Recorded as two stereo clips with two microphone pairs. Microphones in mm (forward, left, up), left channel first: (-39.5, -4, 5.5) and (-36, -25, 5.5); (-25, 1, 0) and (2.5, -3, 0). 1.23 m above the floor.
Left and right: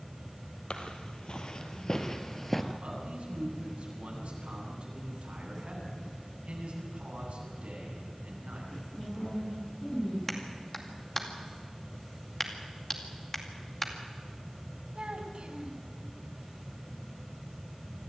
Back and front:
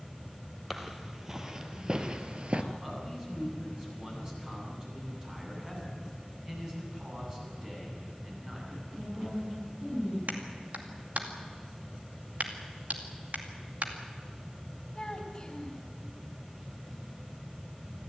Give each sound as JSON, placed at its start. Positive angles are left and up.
{"t": 0.7, "sound": "footsteps", "azimuth_deg": 75, "distance_m": 2.5}
{"t": 2.8, "sound": "a man speaking", "azimuth_deg": -75, "distance_m": 9.0}
{"t": 9.0, "sound": "a woman speaking", "azimuth_deg": 20, "distance_m": 9.0}
{"t": 10.3, "sound": "a clap", "azimuth_deg": 15, "distance_m": 2.0}
{"t": 14.9, "sound": "a child speaking", "azimuth_deg": -120, "distance_m": 3.5}